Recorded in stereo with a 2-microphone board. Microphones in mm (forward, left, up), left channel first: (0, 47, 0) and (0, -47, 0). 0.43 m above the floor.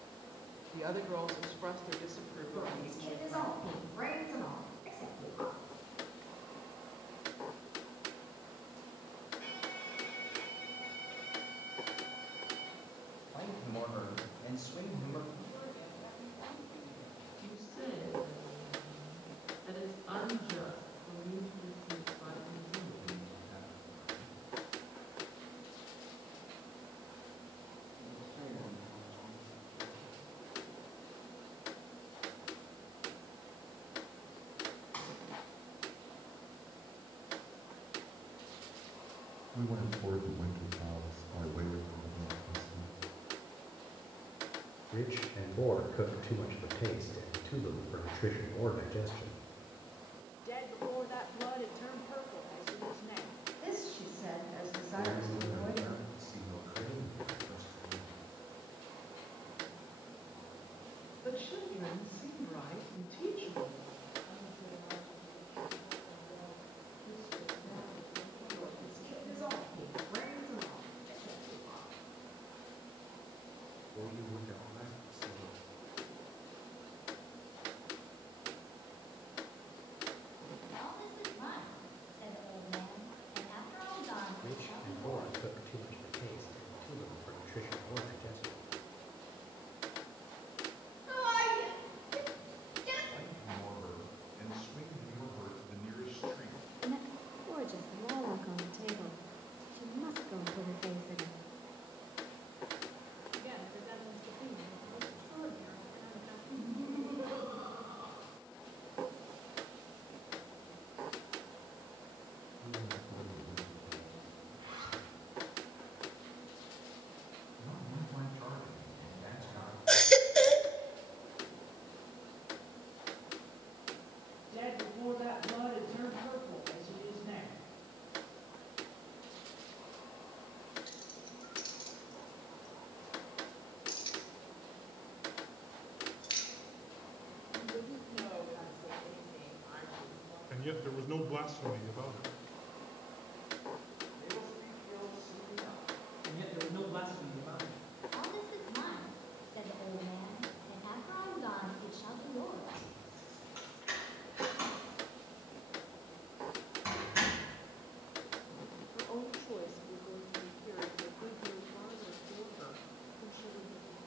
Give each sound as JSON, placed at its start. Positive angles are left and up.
{"t": 0.7, "sound": "a woman speaking", "side_deg": -45, "distance_m": 1.1}
{"t": 2.5, "sound": "a woman speaking", "side_deg": 5, "distance_m": 4.0}
{"t": 9.4, "sound": "a violin", "side_deg": 20, "distance_m": 1.5}
{"t": 13.3, "sound": "a man speaking", "side_deg": 40, "distance_m": 2.0}
{"t": 15.3, "sound": "a man speaking", "side_deg": 45, "distance_m": 1.6}
{"t": 17.4, "sound": "a woman speaking", "side_deg": -5, "distance_m": 3.0}
{"t": 22.4, "sound": "a man speaking", "side_deg": -45, "distance_m": 3.0}
{"t": 28.0, "sound": "a man speaking", "side_deg": -60, "distance_m": 3.5}
{"t": 34.9, "sound": "a thud", "side_deg": 15, "distance_m": 1.1}
{"t": 39.5, "sound": "a man speaking", "side_deg": -35, "distance_m": 1.7}
{"t": 44.9, "sound": "a man speaking", "side_deg": 35, "distance_m": 0.9}
{"t": 50.5, "sound": "a woman speaking", "side_deg": 30, "distance_m": 0.8}
{"t": 53.6, "sound": "a woman speaking", "side_deg": -10, "distance_m": 2.5}
{"t": 55.0, "sound": "a man speaking", "side_deg": -40, "distance_m": 2.5}
{"t": 61.2, "sound": "a woman speaking", "side_deg": 20, "distance_m": 1.6}
{"t": 64.2, "sound": "a woman speaking", "side_deg": 25, "distance_m": 4.0}
{"t": 68.5, "sound": "a woman speaking", "side_deg": -30, "distance_m": 4.0}
{"t": 73.9, "sound": "a man speaking", "side_deg": -10, "distance_m": 1.1}
{"t": 80.8, "sound": "a woman speaking", "side_deg": 25, "distance_m": 2.5}
{"t": 84.4, "sound": "a man speaking", "side_deg": 25, "distance_m": 1.1}
{"t": 91.1, "sound": "a shout", "side_deg": -10, "distance_m": 2.5}
{"t": 93.1, "sound": "a man speaking", "side_deg": 5, "distance_m": 3.0}
{"t": 96.8, "sound": "a woman speaking", "side_deg": -20, "distance_m": 0.8}
{"t": 103.3, "sound": "a woman speaking", "side_deg": -30, "distance_m": 1.4}
{"t": 106.5, "sound": "laughter", "side_deg": -35, "distance_m": 1.7}
{"t": 112.6, "sound": "a man speaking", "side_deg": -50, "distance_m": 1.7}
{"t": 114.5, "sound": "a zipper", "side_deg": -55, "distance_m": 1.9}
{"t": 117.6, "sound": "a man speaking", "side_deg": -50, "distance_m": 4.0}
{"t": 119.9, "sound": "a baby crying", "side_deg": 10, "distance_m": 0.5}
{"t": 124.5, "sound": "a woman speaking", "side_deg": -50, "distance_m": 2.5}
{"t": 130.9, "sound": "keys jangling", "side_deg": 60, "distance_m": 1.0}
{"t": 137.5, "sound": "a woman speaking", "side_deg": -20, "distance_m": 1.1}
{"t": 140.5, "sound": "a man speaking", "side_deg": 0, "distance_m": 0.8}
{"t": 144.2, "sound": "a man speaking", "side_deg": -40, "distance_m": 3.5}
{"t": 146.2, "sound": "a man speaking", "side_deg": -25, "distance_m": 4.0}
{"t": 148.1, "sound": "a woman speaking", "side_deg": 50, "distance_m": 1.5}
{"t": 152.7, "sound": "keys jangling", "side_deg": -30, "distance_m": 3.5}
{"t": 158.9, "sound": "a woman speaking", "side_deg": 30, "distance_m": 0.9}